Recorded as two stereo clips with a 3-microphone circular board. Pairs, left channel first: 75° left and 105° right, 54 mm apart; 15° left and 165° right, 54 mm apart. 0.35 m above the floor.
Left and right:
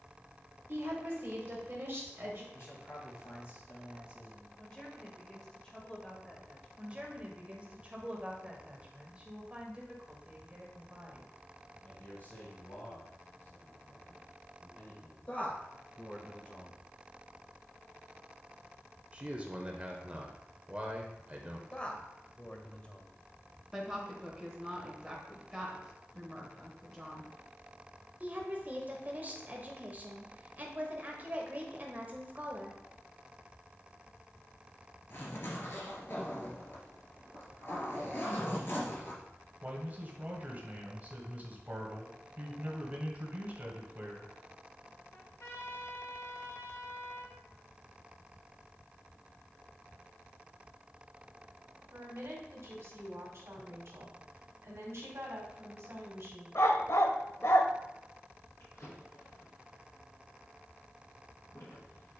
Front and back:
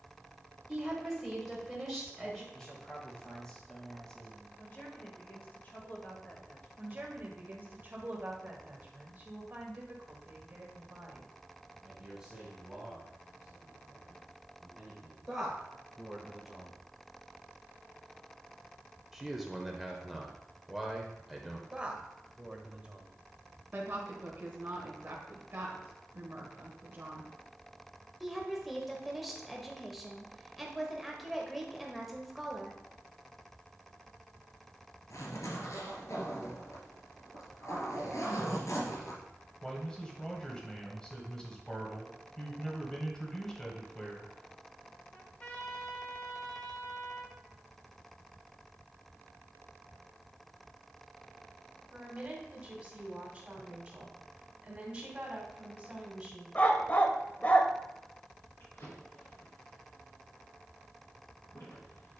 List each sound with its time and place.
0.7 s a woman speaking: 75° right, 1.7 m
2.5 s a man speaking: 90° left, 2.5 m
4.6 s a woman speaking: 15° left, 1.7 m
6.8 s a woman speaking: 155° right, 1.5 m
11.8 s a man speaking: 120° left, 2.5 m
15.3 s a man speaking: 110° left, 1.6 m
19.1 s a man speaking: 85° right, 0.8 m
21.7 s a man speaking: 135° left, 1.1 m
23.7 s a woman speaking: 170° left, 1.2 m
28.2 s a woman speaking: 75° right, 1.1 m
35.1 s a zipper: 30° left, 1.7 m
39.6 s a man speaking: 55° right, 1.7 m
45.1 s a trumpet: 70° left, 3.5 m
51.9 s a woman speaking: 95° right, 2 m
56.5 s a dog barking: 70° left, 0.6 m
58.6 s a drawer: 45° left, 3.5 m